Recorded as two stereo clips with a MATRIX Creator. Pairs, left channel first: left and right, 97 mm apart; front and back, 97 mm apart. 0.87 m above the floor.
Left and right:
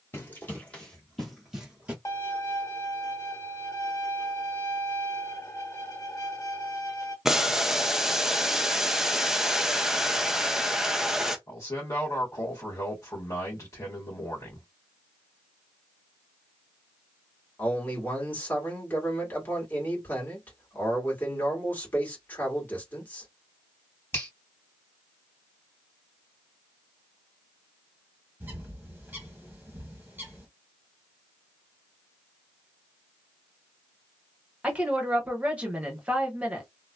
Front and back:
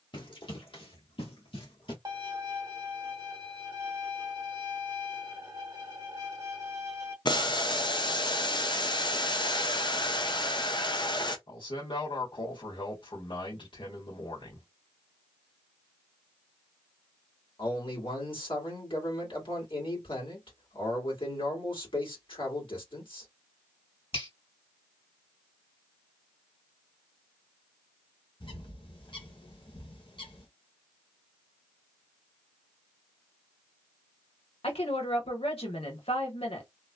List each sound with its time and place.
0.1 s running footsteps: 25° left, 2.0 m; by 1.9 s 15° right, 1.8 m
2.0 s a violin: 135° left, 0.7 m
7.2 s boiling: 5° right, 0.5 m
11.5 s a man speaking: 35° left, 1.5 m
17.6 s a man speaking: 20° left, 1.9 m
24.1 s a finger snap: 25° left, 2 m
28.4 s a bird: 25° right, 1.3 m
34.6 s a woman speaking: 15° right, 1.3 m